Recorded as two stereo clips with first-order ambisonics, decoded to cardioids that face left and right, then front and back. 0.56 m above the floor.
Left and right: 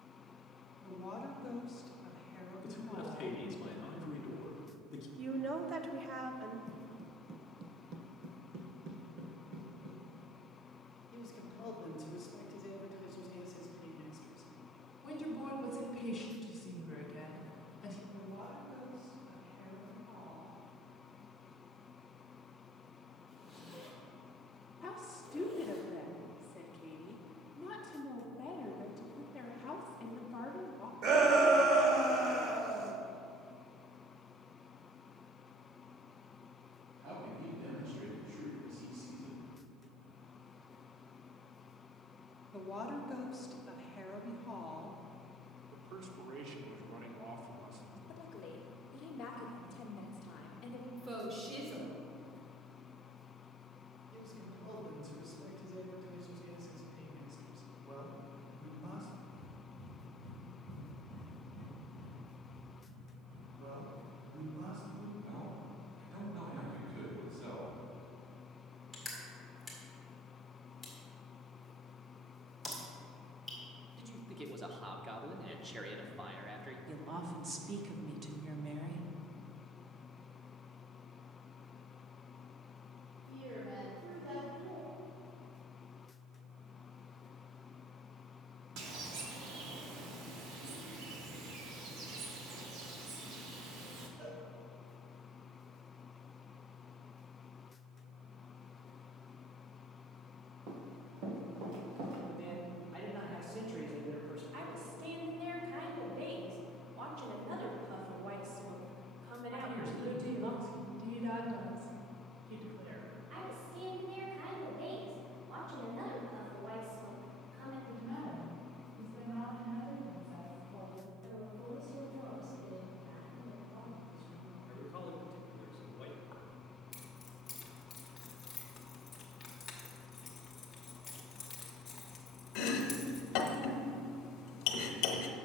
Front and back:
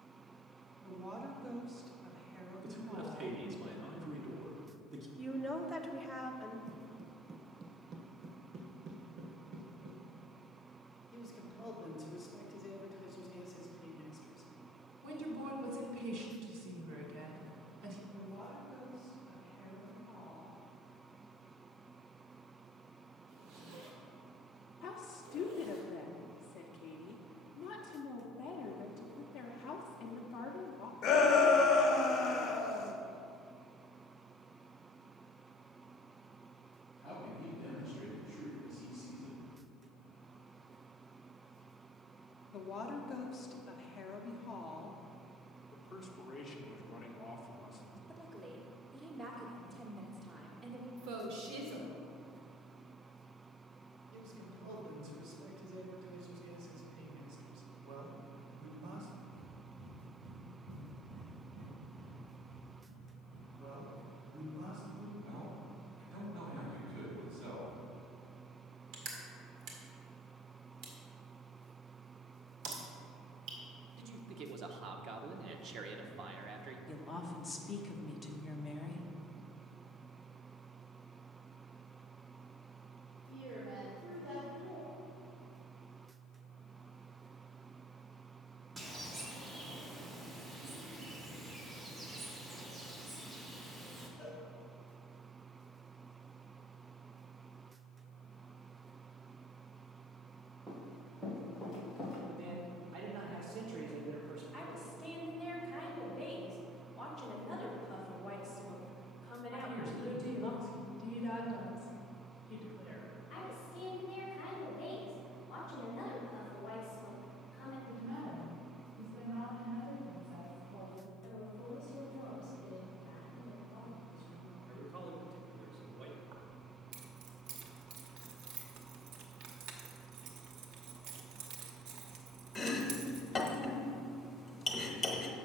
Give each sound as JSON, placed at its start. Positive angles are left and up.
{"t": 0.8, "sound": "a woman speaking", "azimuth_deg": 130, "distance_m": 1.0}
{"t": 2.6, "sound": "a man speaking", "azimuth_deg": 130, "distance_m": 1.1}
{"t": 5.2, "sound": "a woman speaking", "azimuth_deg": -90, "distance_m": 0.6}
{"t": 6.7, "sound": "footsteps", "azimuth_deg": 105, "distance_m": 0.5}
{"t": 11.1, "sound": "a man speaking", "azimuth_deg": 75, "distance_m": 1.2}
{"t": 15.0, "sound": "a woman speaking", "azimuth_deg": 175, "distance_m": 1.9}
{"t": 18.1, "sound": "a woman speaking", "azimuth_deg": -100, "distance_m": 2.0}
{"t": 23.3, "sound": "a zipper", "azimuth_deg": -170, "distance_m": 2.0}
{"t": 24.8, "sound": "a woman speaking", "azimuth_deg": 15, "distance_m": 0.7}
{"t": 31.0, "sound": "a shout", "azimuth_deg": -50, "distance_m": 1.5}
{"t": 37.0, "sound": "a man speaking", "azimuth_deg": -85, "distance_m": 3.5}
{"t": 42.5, "sound": "a woman speaking", "azimuth_deg": 20, "distance_m": 0.9}
{"t": 45.7, "sound": "a man speaking", "azimuth_deg": -70, "distance_m": 1.1}
{"t": 48.1, "sound": "a woman speaking", "azimuth_deg": 110, "distance_m": 1.3}
{"t": 51.0, "sound": "a woman speaking", "azimuth_deg": -160, "distance_m": 2.0}
{"t": 54.1, "sound": "a man speaking", "azimuth_deg": -155, "distance_m": 2.5}
{"t": 57.8, "sound": "a man speaking", "azimuth_deg": -165, "distance_m": 2.0}
{"t": 59.3, "sound": "breathing", "azimuth_deg": -125, "distance_m": 2.5}
{"t": 63.6, "sound": "a man speaking", "azimuth_deg": -120, "distance_m": 2.0}
{"t": 65.2, "sound": "a man speaking", "azimuth_deg": -140, "distance_m": 3.0}
{"t": 68.9, "sound": "crushing", "azimuth_deg": -170, "distance_m": 1.8}
{"t": 74.0, "sound": "a man speaking", "azimuth_deg": -165, "distance_m": 0.8}
{"t": 76.9, "sound": "a woman speaking", "azimuth_deg": -70, "distance_m": 0.8}
{"t": 83.3, "sound": "a woman speaking", "azimuth_deg": -130, "distance_m": 1.9}
{"t": 88.8, "sound": "a bird", "azimuth_deg": -105, "distance_m": 1.2}
{"t": 94.2, "sound": "a cowbell", "azimuth_deg": -65, "distance_m": 3.5}
{"t": 100.7, "sound": "running footsteps", "azimuth_deg": -110, "distance_m": 3.0}
{"t": 102.3, "sound": "a man speaking", "azimuth_deg": -155, "distance_m": 1.2}
{"t": 104.5, "sound": "a woman speaking", "azimuth_deg": -95, "distance_m": 2.0}
{"t": 109.5, "sound": "a woman speaking", "azimuth_deg": -100, "distance_m": 2.0}
{"t": 113.3, "sound": "a woman speaking", "azimuth_deg": -60, "distance_m": 3.0}
{"t": 117.9, "sound": "a woman speaking", "azimuth_deg": -165, "distance_m": 3.0}
{"t": 121.2, "sound": "a woman speaking", "azimuth_deg": -30, "distance_m": 2.0}
{"t": 124.7, "sound": "a man speaking", "azimuth_deg": 130, "distance_m": 1.4}
{"t": 126.3, "sound": "keys jangling", "azimuth_deg": 160, "distance_m": 1.0}
{"t": 132.6, "sound": "chopping", "azimuth_deg": 75, "distance_m": 1.0}